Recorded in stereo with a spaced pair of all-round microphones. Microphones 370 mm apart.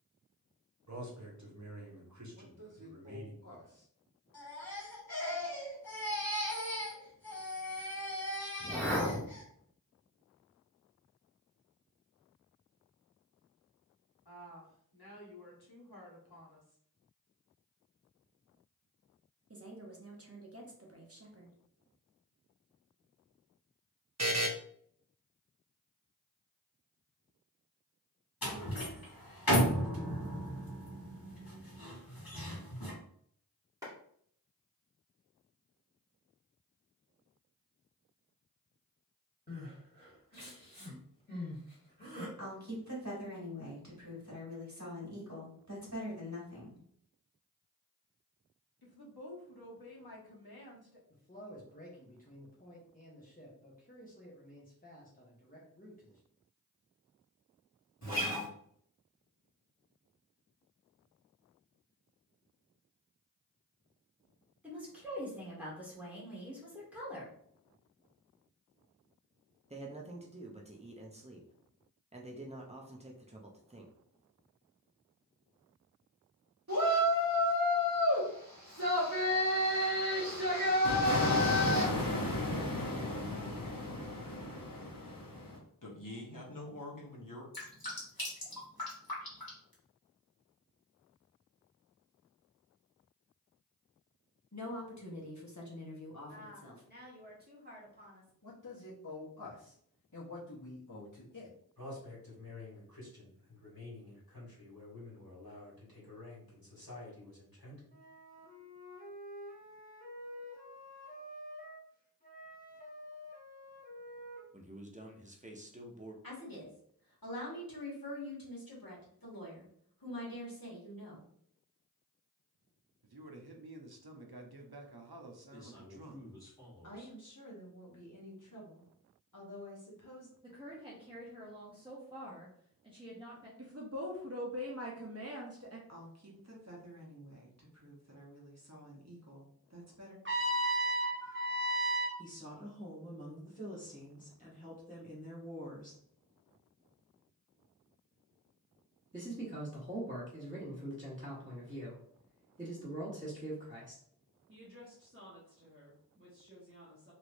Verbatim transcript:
prospect of marrying a Christian and remaining with us. Ah, now you are too hard upon us. His anger was now turned against the brave shepherd. I'll keep the feather anyway to prove that I really saw an eagle. That's better than nothing. If the boat would obey my command to... The flow is breaking between the point and the ship, though curiously it remains fast on a direct route to the ship. The most curious thing about the swaying leaves was their color. They had nothing to do but to eat and sleep, and they did not often take the trouble to think. Don't ye have no organ when you're... No opportunity for such an interview offered ah, itself. Now you are too hard upon us. What does it owe us? And what do we owe to it? Prospect of marrying a Christian and remaining in a country where women were allowed to take a rank in society was enchanting. When he was done, his face still bore... As it is, allow me to refer you to Mister Brett, the lawyer, whom I dare say you know. If you were to hit me in the stomach, I'd give back a hollow sound like a drum. As follows. I am sure there won't be any trouble, although I suppose the current had carried her along so far, and she had not been... If the boat would obey my commands to... I'll keep the feather anyway to prove that I really saw an eagle. That's better. He sought a home among the Philistines and helped them in their wars. This is because the whole work is written from the Gentile point of view. It is the world's history of Christ. He addressed sonnets to her, which Josiana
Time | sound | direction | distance
0.9 | a man speaking | 50° right (ahead or behind) | 1.0 m
2.3 | a man speaking | 40° right (ahead or behind) | 1.3 m
4.3 | a baby crying | 70° left (ahead or behind) | 1.9 m
8.6 | a whoosh | 5° left (ahead or behind) | 0.6 m
14.2 | a woman speaking | 80° left | 1.1 m
19.5 | a woman speaking | 40° right (ahead or behind) | 0.8 m
24.2 | a buzzer | 45° right (ahead or behind) | 0.5 m
28.4 | a door slam | 65° left (ahead or behind) | 1.9 m
33.8 | a clap | 10° right (ahead or behind) | 1.5 m
39.5 | crying | 25° left (ahead or behind) | 1.8 m
42.4 | a woman speaking | 50° right (ahead or behind) | 1.7 m
48.8 | a woman speaking | 75° left (ahead or behind) | 1.0 m
51.1 | a man speaking | 20° left (ahead or behind) | 0.8 m
58.0 | a guitar | 45° left (ahead or behind) | 1.6 m
64.6 | a woman speaking | 5° right (ahead or behind) | 1.6 m
69.7 | a man speaking | 20° right (ahead or behind) | 0.5 m
76.7 | a shout | 50° right (ahead or behind) | 1.0 m
80.8 | an explosion | 65° left (ahead or behind) | 0.8 m
85.8 | a man speaking | 55° left (ahead or behind) | 1.0 m
87.5 | dripping | 70° left (ahead or behind) | 1.3 m
94.5 | a woman speaking | 50° left (ahead or behind) | 1.0 m
96.3 | a woman speaking | 25° right (ahead or behind) | 1.3 m
98.4 | a man speaking | 55° left (ahead or behind) | 1.0 m
101.8 | a man speaking | 70° left (ahead or behind) | 1.9 m
107.9 | a flute | 25° left (ahead or behind) | 0.8 m
114.5 | a man speaking | 20° right (ahead or behind) | 0.6 m
116.2 | a woman speaking | 65° left (ahead or behind) | 1.6 m
123.0 | a man speaking | 80° right | 0.6 m
125.5 | a man speaking | 10° left (ahead or behind) | 1.6 m
126.8 | a woman speaking | 55° left (ahead or behind) | 1.1 m
130.4 | a woman speaking | 15° right (ahead or behind) | 0.8 m
133.6 | a woman speaking | 40° right (ahead or behind) | 0.6 m
135.9 | a woman speaking | 45° right (ahead or behind) | 1.0 m
140.2 | a trumpet | 30° right (ahead or behind) | 0.7 m
142.2 | a woman speaking | 20° left (ahead or behind) | 1.1 m
149.1 | a man speaking | 20° right (ahead or behind) | 1.1 m
154.5 | a woman speaking | 30° right (ahead or behind) | 1.1 m